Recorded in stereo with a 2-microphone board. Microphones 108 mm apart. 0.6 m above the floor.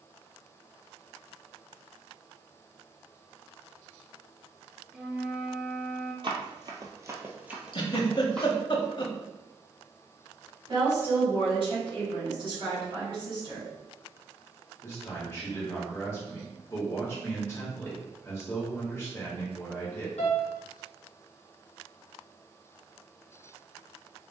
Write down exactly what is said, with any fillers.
Belle still wore the checked apron as described by her sister. This time she did not grasp me, but watched me intently, as though understanding what I did.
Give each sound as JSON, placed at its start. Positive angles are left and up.
{"t": 4.9, "sound": "a flute", "side_deg": -5, "distance_m": 0.6}
{"t": 6.2, "sound": "running footsteps", "side_deg": -45, "distance_m": 0.8}
{"t": 7.7, "sound": "a giggle", "side_deg": 50, "distance_m": 0.6}
{"t": 10.7, "sound": "a woman speaking", "side_deg": -50, "distance_m": 1.7}
{"t": 14.8, "sound": "a man speaking", "side_deg": 20, "distance_m": 1.0}
{"t": 20.2, "sound": "a piano", "side_deg": 75, "distance_m": 0.7}